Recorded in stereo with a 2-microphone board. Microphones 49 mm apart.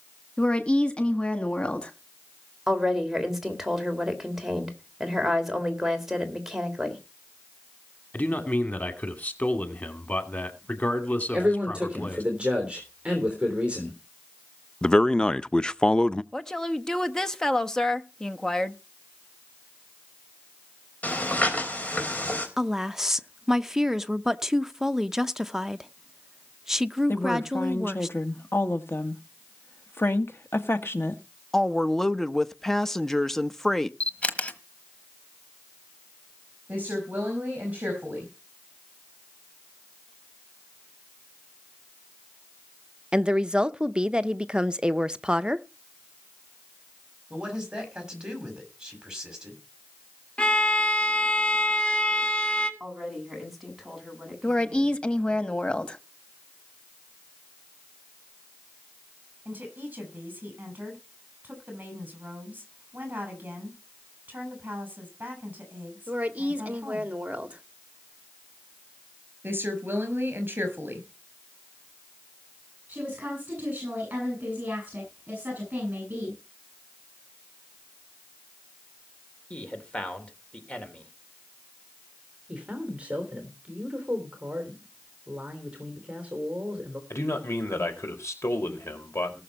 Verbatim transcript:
You are at ease anywhere in the world. Already her instinct told her what it contained, and her eyes only glanced at it mechanically. I do not mean that I could have stolen him, but that, regardless of Everyone his proper took him place, for the judge, and with good reason. The very night which followed... What shall we do with this fellow, sir? He inquired. Alas, my fears were but too fully justified. She grew they gradually were fine worse. Children, all of them. Frank, affectionate. All were loaded with passengers and freight. They served willingly and cheerfully. And the result will be that he becomes a worse potter? Well, what has that got to do with it? She persisted. Already her instinct told her what it... You are at ease anywhere in the world. Into each of these he entered, took the maiden's robes, went out again, turned the palaces back into eggs. You are at ease anywhere home. in the world. They served willingly and cheerfully. She was constitutionally unenthusiastic, if such a thing may be. He had found the enemy. He found himself in a beautiful garden, lying between the castle walls and the... I do not mean that I could have stolen him, but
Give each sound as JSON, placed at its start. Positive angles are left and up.
{"t": 0.4, "sound": "a woman speaking", "side_deg": 25, "distance_m": 1.5}
{"t": 2.7, "sound": "a woman speaking", "side_deg": -5, "distance_m": 3.5}
{"t": 8.1, "sound": "a man speaking", "side_deg": 35, "distance_m": 2.5}
{"t": 11.3, "sound": "a man speaking", "side_deg": -20, "distance_m": 3.5}
{"t": 14.8, "sound": "a man speaking", "side_deg": 20, "distance_m": 0.5}
{"t": 16.3, "sound": "a woman speaking", "side_deg": 15, "distance_m": 1.1}
{"t": 21.0, "sound": "breathing", "side_deg": 35, "distance_m": 4.0}
{"t": 22.6, "sound": "a woman speaking", "side_deg": -5, "distance_m": 0.7}
{"t": 27.1, "sound": "a woman speaking", "side_deg": 55, "distance_m": 1.4}
{"t": 31.5, "sound": "a woman speaking", "side_deg": 10, "distance_m": 0.7}
{"t": 34.0, "sound": "a camera shutter", "side_deg": 30, "distance_m": 1.3}
{"t": 36.7, "sound": "a woman speaking", "side_deg": -30, "distance_m": 4.5}
{"t": 43.1, "sound": "a woman speaking", "side_deg": -15, "distance_m": 0.6}
{"t": 47.3, "sound": "a man speaking", "side_deg": -15, "distance_m": 6.0}
{"t": 50.4, "sound": "a violin", "side_deg": 25, "distance_m": 2.0}
{"t": 52.8, "sound": "a woman speaking", "side_deg": -5, "distance_m": 8.5}
{"t": 54.4, "sound": "a woman speaking", "side_deg": 20, "distance_m": 1.3}
{"t": 59.5, "sound": "a woman speaking", "side_deg": -35, "distance_m": 6.5}
{"t": 66.1, "sound": "a woman speaking", "side_deg": -25, "distance_m": 2.0}
{"t": 69.4, "sound": "a woman speaking", "side_deg": -45, "distance_m": 5.0}
{"t": 72.9, "sound": "a woman speaking", "side_deg": -35, "distance_m": 8.5}
{"t": 79.5, "sound": "a man speaking", "side_deg": 25, "distance_m": 3.0}
{"t": 82.5, "sound": "a man speaking", "side_deg": -25, "distance_m": 3.5}
{"t": 87.1, "sound": "a man speaking", "side_deg": 75, "distance_m": 4.0}